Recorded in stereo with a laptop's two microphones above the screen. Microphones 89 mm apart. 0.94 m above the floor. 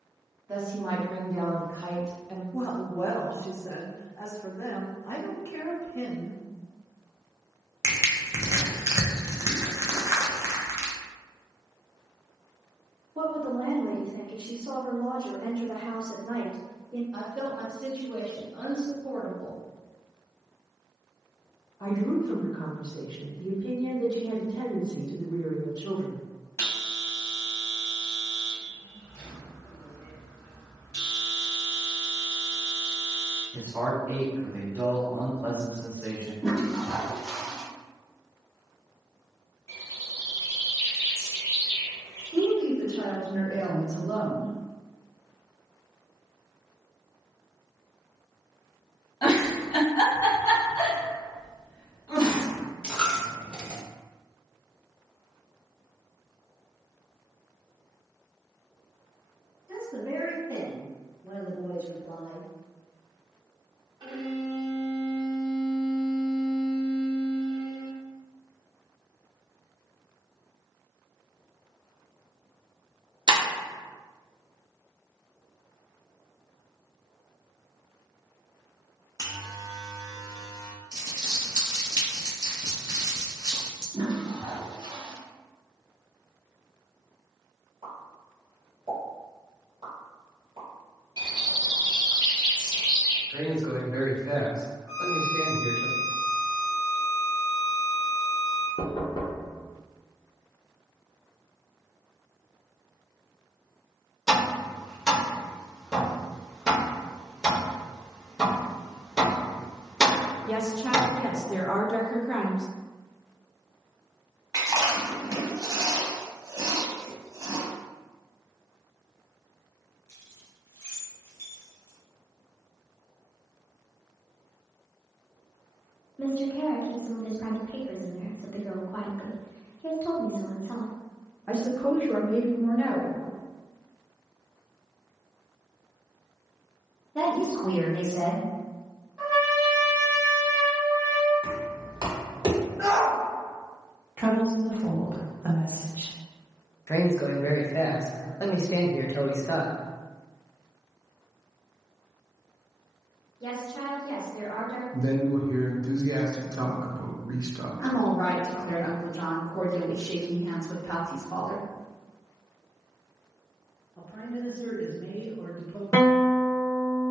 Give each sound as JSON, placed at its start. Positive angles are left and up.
{"t": 0.5, "sound": "a woman speaking", "side_deg": -50, "distance_m": 1.5}
{"t": 2.5, "sound": "a woman speaking", "side_deg": 30, "distance_m": 0.5}
{"t": 7.8, "sound": "crushing", "side_deg": -30, "distance_m": 0.6}
{"t": 13.2, "sound": "a woman speaking", "side_deg": -65, "distance_m": 1.2}
{"t": 17.1, "sound": "a woman speaking", "side_deg": -10, "distance_m": 0.8}
{"t": 21.8, "sound": "a woman speaking", "side_deg": 50, "distance_m": 0.8}
{"t": 26.6, "sound": "a bell", "side_deg": 30, "distance_m": 1.0}
{"t": 33.5, "sound": "a man speaking", "side_deg": -25, "distance_m": 0.9}
{"t": 36.4, "sound": "a toilet flushing", "side_deg": 5, "distance_m": 0.7}
{"t": 39.7, "sound": "a bird", "side_deg": 30, "distance_m": 0.7}
{"t": 42.3, "sound": "a woman speaking", "side_deg": -45, "distance_m": 0.9}
{"t": 49.2, "sound": "a giggle", "side_deg": 45, "distance_m": 0.8}
{"t": 52.8, "sound": "a dropped coin", "side_deg": 10, "distance_m": 0.6}
{"t": 59.7, "sound": "a woman speaking", "side_deg": -35, "distance_m": 1.7}
{"t": 64.0, "sound": "a violin", "side_deg": -55, "distance_m": 1.2}
{"t": 73.3, "sound": "breaking glass", "side_deg": -65, "distance_m": 0.6}
{"t": 79.2, "sound": "a buzzer", "side_deg": 40, "distance_m": 0.6}
{"t": 80.9, "sound": "crumpling", "side_deg": -50, "distance_m": 1.5}
{"t": 83.9, "sound": "a toilet flushing", "side_deg": -60, "distance_m": 0.8}
{"t": 87.8, "sound": "a pop", "side_deg": -70, "distance_m": 1.6}
{"t": 91.2, "sound": "a bird", "side_deg": -55, "distance_m": 0.8}
{"t": 93.3, "sound": "a man speaking", "side_deg": -45, "distance_m": 1.4}
{"t": 94.9, "sound": "a violin", "side_deg": 40, "distance_m": 1.1}
{"t": 98.8, "sound": "knocking", "side_deg": 65, "distance_m": 0.6}
{"t": 104.3, "sound": "tapping", "side_deg": 0, "distance_m": 1.0}
{"t": 110.5, "sound": "a woman speaking", "side_deg": 5, "distance_m": 0.6}
{"t": 114.5, "sound": "chewing", "side_deg": -40, "distance_m": 1.1}
{"t": 120.1, "sound": "keys jangling", "side_deg": 25, "distance_m": 0.7}
{"t": 126.2, "sound": "a woman speaking", "side_deg": 20, "distance_m": 0.8}
{"t": 131.5, "sound": "a woman speaking", "side_deg": 15, "distance_m": 0.6}
{"t": 137.2, "sound": "a woman speaking", "side_deg": 10, "distance_m": 1.0}
{"t": 139.2, "sound": "a trumpet", "side_deg": -20, "distance_m": 1.1}
{"t": 141.4, "sound": "knocking", "side_deg": -55, "distance_m": 1.1}
{"t": 142.8, "sound": "a shout", "side_deg": -25, "distance_m": 1.1}
{"t": 144.2, "sound": "a woman speaking", "side_deg": -20, "distance_m": 0.7}
{"t": 146.9, "sound": "a man speaking", "side_deg": 30, "distance_m": 0.5}
{"t": 153.4, "sound": "a woman speaking", "side_deg": 55, "distance_m": 0.9}
{"t": 154.9, "sound": "a man speaking", "side_deg": -50, "distance_m": 0.6}
{"t": 157.8, "sound": "a woman speaking", "side_deg": 40, "distance_m": 0.8}
{"t": 164.0, "sound": "a man speaking", "side_deg": 20, "distance_m": 0.7}
{"t": 165.9, "sound": "a guitar", "side_deg": 30, "distance_m": 0.8}